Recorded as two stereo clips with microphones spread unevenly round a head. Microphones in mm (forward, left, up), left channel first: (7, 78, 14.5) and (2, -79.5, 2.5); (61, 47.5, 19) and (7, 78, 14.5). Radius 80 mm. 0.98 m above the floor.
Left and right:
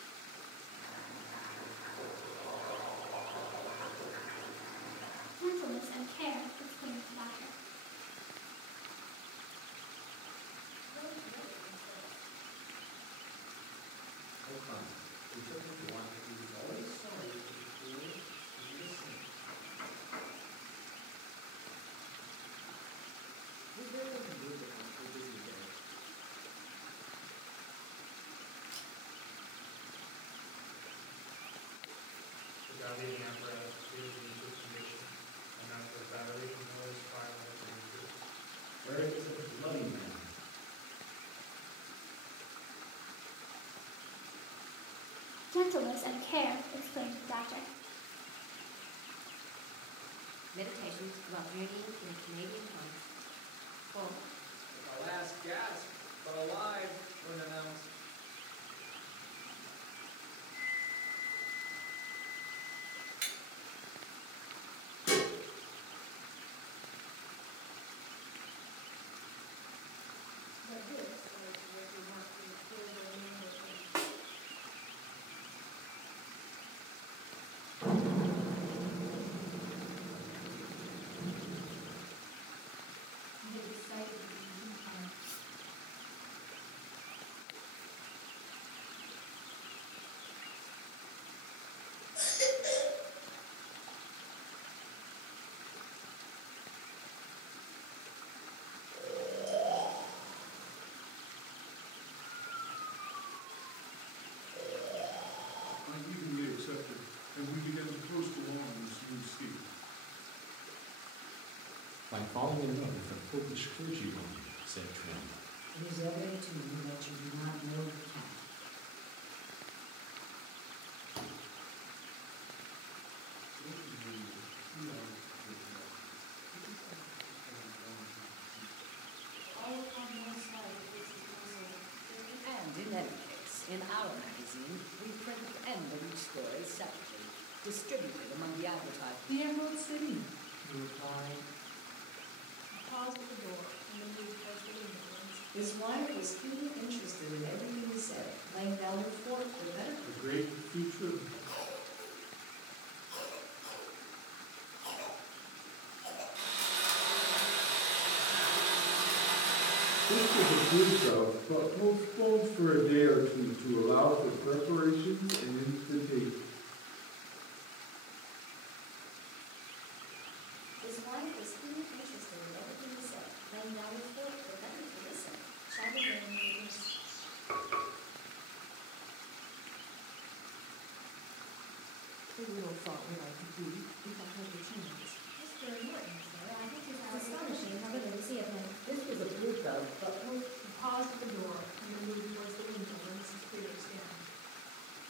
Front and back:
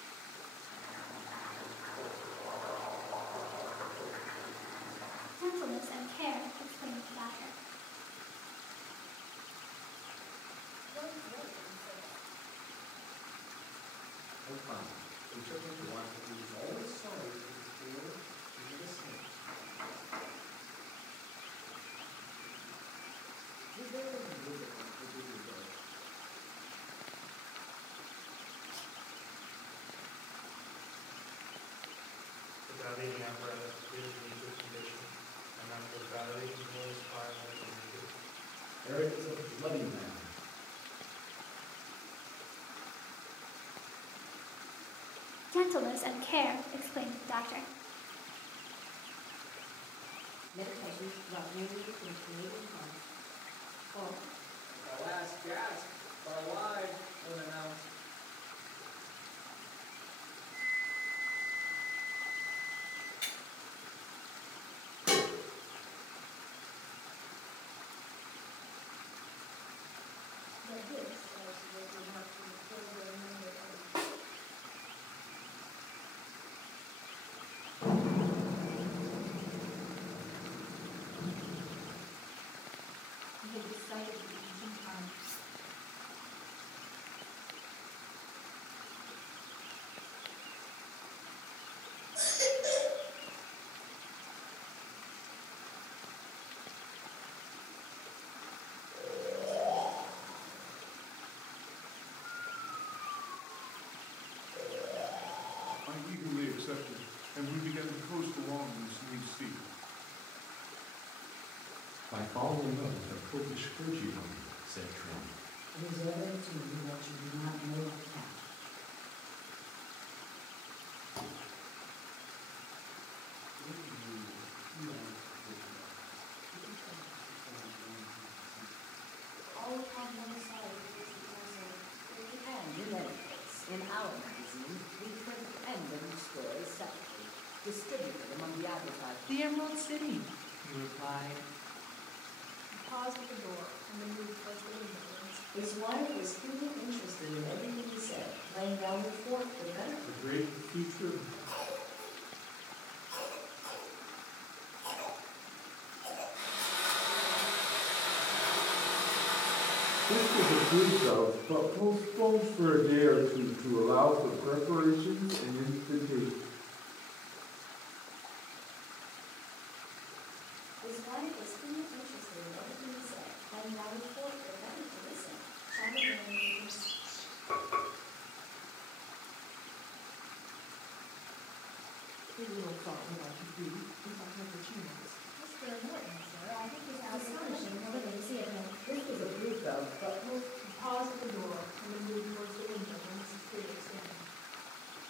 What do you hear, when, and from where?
0.7 s boiling: 45° left, 1.7 m
5.4 s a woman speaking: 100° left, 1.4 m
10.8 s a woman speaking: 90° left, 1.4 m
14.5 s a man speaking: 45° left, 1.5 m
16.1 s a man speaking: 70° left, 1.6 m
19.5 s knocking: 95° left, 1.5 m
23.8 s a man speaking: 125° right, 0.6 m
28.7 s a camera shutter: 95° right, 2 m
32.7 s a man speaking: 80° left, 1.4 m
38.8 s a man speaking: 85° left, 2.0 m
45.5 s a woman speaking: 20° left, 0.6 m
50.5 s a woman speaking: 65° right, 0.6 m
54.7 s a woman speaking: 115° right, 1.3 m
60.5 s a flute: 55° left, 0.8 m
63.2 s breaking glass: 140° right, 1.9 m
65.1 s dishes clattering: 75° left, 1.0 m
70.6 s a woman speaking: 70° left, 1.7 m
74.0 s a snare drum: 160° right, 0.6 m
77.8 s a door slam: 5° right, 0.6 m
83.4 s a woman speaking: 35° left, 1.8 m
85.2 s cutlery clinking: 75° left, 1.5 m
92.2 s a baby crying: 120° left, 1.1 m
98.9 s snoring: 125° right, 1.8 m
105.9 s a man speaking: 80° left, 0.8 m
112.1 s a man speaking: 140° right, 0.7 m
115.7 s a man speaking: 105° right, 1.1 m
121.2 s a thud: 40° right, 0.8 m
123.5 s a man speaking: 150° right, 1.4 m
129.4 s a woman speaking: 130° right, 1.7 m
132.4 s a man speaking: 85° right, 0.6 m
139.3 s a woman speaking: 45° left, 0.7 m
142.7 s a woman speaking: 130° left, 0.6 m
145.5 s a woman speaking: 135° right, 1.2 m
150.0 s a man speaking: 30° right, 0.7 m
151.5 s a cough: 35° left, 1.6 m
156.3 s sawing: 85° right, 1.0 m
160.1 s a man speaking: 130° left, 0.6 m
165.3 s a camera shutter: 90° right, 0.6 m
170.8 s a woman speaking: 105° right, 1.4 m
175.7 s a bird: 60° left, 1.6 m
177.5 s frying: 85° right, 1.1 m
182.4 s a woman speaking: 80° right, 0.5 m
185.4 s a woman speaking: 155° right, 1.5 m
187.0 s a woman speaking: 160° right, 0.5 m
188.9 s a man speaking: 55° right, 1.1 m
190.6 s a woman speaking: 130° right, 1.8 m